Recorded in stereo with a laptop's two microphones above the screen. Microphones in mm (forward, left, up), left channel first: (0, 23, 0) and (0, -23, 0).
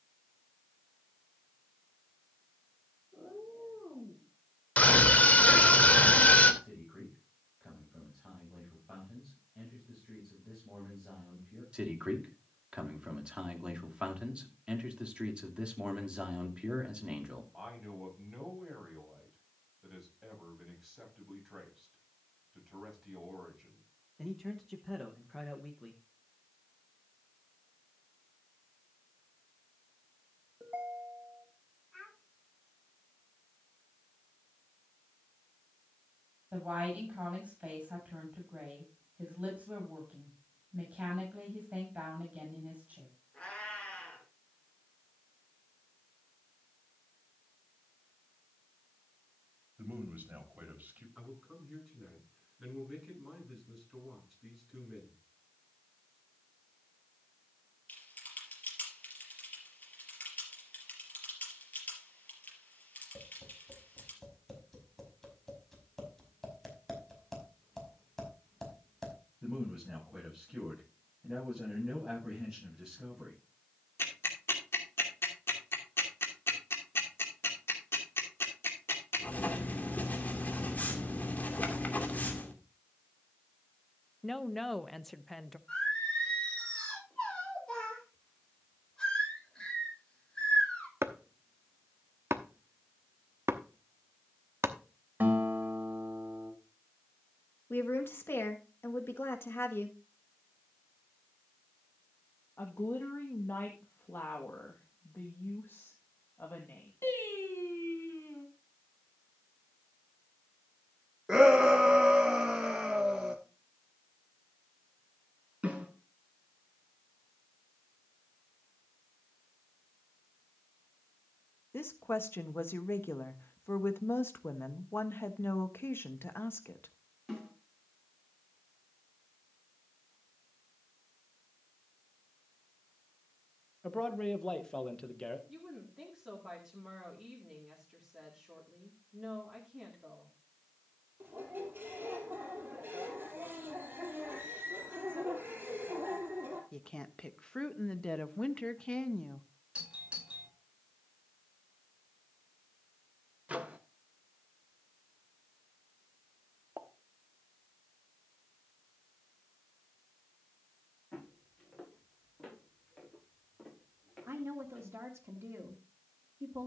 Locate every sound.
3.1 s a cat meowing: 5° right (ahead or behind), 3.5 m
4.8 s a scream: 35° left (ahead or behind), 3 m
6.6 s a man speaking: centre (ahead or behind), 6 m
11.7 s a man speaking: 25° right (ahead or behind), 2.5 m
17.5 s a man speaking: 5° right (ahead or behind), 7 m
24.2 s a man speaking: 5° left (ahead or behind), 1.0 m
30.6 s a ringtone: 40° right (ahead or behind), 3.5 m
31.9 s a child speaking: 5° left (ahead or behind), 8.5 m
36.5 s a woman speaking: 35° right (ahead or behind), 6.5 m
43.3 s a cat meowing: 25° left (ahead or behind), 7 m
49.8 s a man speaking: 40° right (ahead or behind), 4 m
51.1 s a man speaking: centre (ahead or behind), 9 m
57.9 s typing on a keyboard: 40° left (ahead or behind), 5 m
63.1 s tapping: 5° left (ahead or behind), 5 m
69.4 s a man speaking: 5° right (ahead or behind), 8 m
74.0 s ticking: 70° left (ahead or behind), 2.5 m
79.2 s writing: 40° left (ahead or behind), 2 m
84.2 s a woman speaking: 5° left (ahead or behind), 0.5 m
85.7 s singing: 20° left (ahead or behind), 5 m
91.0 s chopping: 80° right, 0.9 m
95.2 s a guitar: 45° right (ahead or behind), 3 m
97.7 s a woman speaking: 65° left (ahead or behind), 1.6 m
102.6 s a woman speaking: 65° left (ahead or behind), 1.5 m
107.0 s singing: 85° left, 4.5 m
111.3 s a shout: 15° right (ahead or behind), 1.1 m
115.6 s a snare drum: 30° right (ahead or behind), 9 m
121.7 s a woman speaking: 65° left (ahead or behind), 1.1 m
127.3 s a snare drum: centre (ahead or behind), 9.5 m
133.8 s a man speaking: 20° left (ahead or behind), 1.0 m
135.5 s a woman speaking: 15° right (ahead or behind), 2 m
141.2 s a squeak: 50° right (ahead or behind), 3 m
146.7 s a woman speaking: 20° left (ahead or behind), 0.9 m
149.8 s a doorbell: 25° right (ahead or behind), 6 m
153.5 s a microwave: 35° right (ahead or behind), 1.0 m
156.8 s a pop: 55° right (ahead or behind), 0.7 m
161.1 s footsteps: 20° left (ahead or behind), 7 m; by 164.9 s 5° left (ahead or behind), 9 m
164.3 s a woman speaking: 75° right (ahead or behind), 2 m